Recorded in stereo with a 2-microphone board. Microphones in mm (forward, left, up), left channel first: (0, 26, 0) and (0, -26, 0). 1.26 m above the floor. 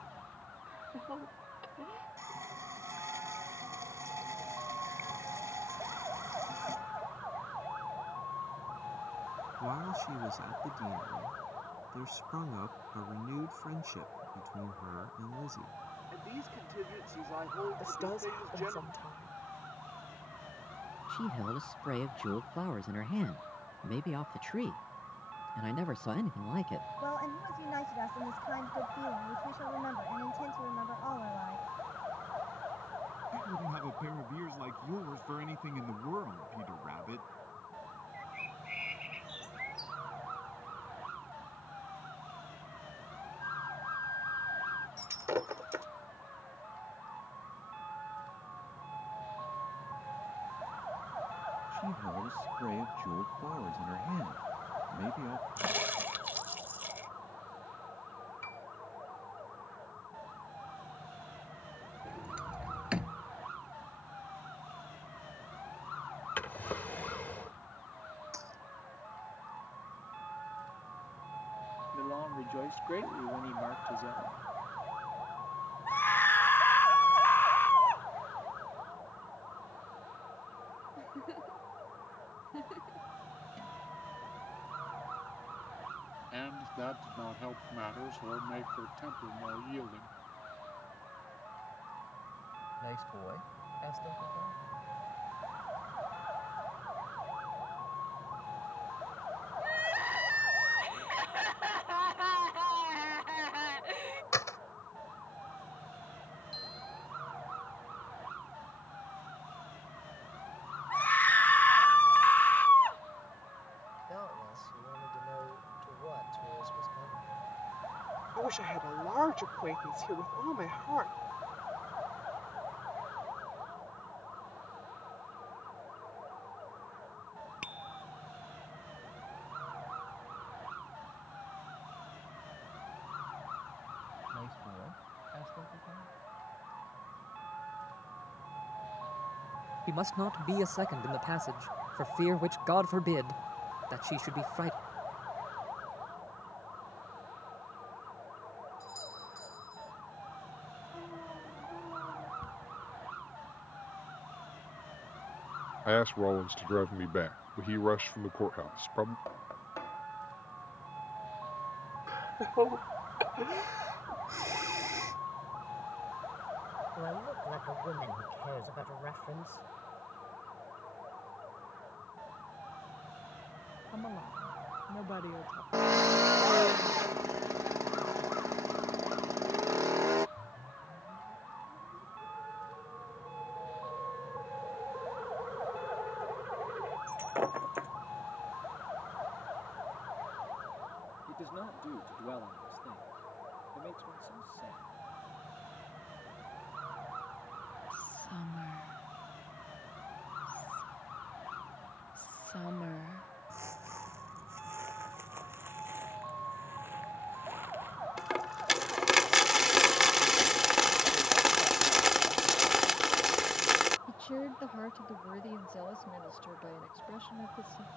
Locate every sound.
0.7 s laughter: 30° right (ahead or behind)
2.2 s a running tap: 65° right (ahead or behind)
9.6 s a man speaking: 80° right
16.1 s a woman speaking: 60° right (ahead or behind)
17.8 s a woman speaking: 55° left (ahead or behind)
21.1 s a man speaking: 15° left (ahead or behind)
27.0 s a woman speaking: 85° left
33.3 s a man speaking: 40° right (ahead or behind)
38.1 s a bird: 15° right (ahead or behind)
43.4 s a flute: 80° left
45.0 s breaking glass: 60° right (ahead or behind)
51.7 s a man speaking: 50° right (ahead or behind)
55.6 s a crack: 40° right (ahead or behind)
58.4 s a piano: 55° left (ahead or behind)
62.0 s a sliding door: 20° right (ahead or behind)
66.4 s a drawer: 35° left (ahead or behind)
68.3 s a dropped coin: 75° right (ahead or behind)
71.9 s a man speaking: 40° left (ahead or behind)
75.9 s a scream: 40° left (ahead or behind)
81.0 s a giggle: 20° left (ahead or behind)
83.6 s a guitar: 5° left (ahead or behind)
86.3 s a man speaking: centre (ahead or behind)
92.8 s a man speaking: 75° left (ahead or behind)
99.6 s crying: 35° right (ahead or behind)
104.3 s a door slam: 65° left (ahead or behind)
106.5 s a bell: centre (ahead or behind)
110.9 s a scream: 35° left (ahead or behind)
114.1 s a man speaking: 5° left (ahead or behind)
118.4 s a woman speaking: 10° right (ahead or behind)
127.6 s a bicycle bell: 25° right (ahead or behind)
134.3 s a man speaking: 5° right (ahead or behind)
139.9 s a man speaking: 80° right
148.8 s a doorbell: 80° left
150.9 s an alarm: 10° left (ahead or behind)
152.4 s a cupboard door: 55° right (ahead or behind)
155.8 s a man speaking: 35° left (ahead or behind)
159.3 s knocking: 80° left
162.1 s laughter: 75° right (ahead or behind)
167.0 s a woman speaking: 45° left (ahead or behind)
173.9 s a woman speaking: 75° left (ahead or behind)
175.7 s a drill: 80° right
180.4 s a whoosh: 40° right (ahead or behind)
187.1 s breaking glass: 45° right (ahead or behind)
191.3 s a man speaking: 40° left (ahead or behind)
197.9 s whispering: 25° left (ahead or behind)
203.5 s footsteps: 55° right (ahead or behind); by 208.1 s 45° right (ahead or behind)
208.2 s a dropped coin: 10° right (ahead or behind)
214.1 s a woman speaking: 25° left (ahead or behind)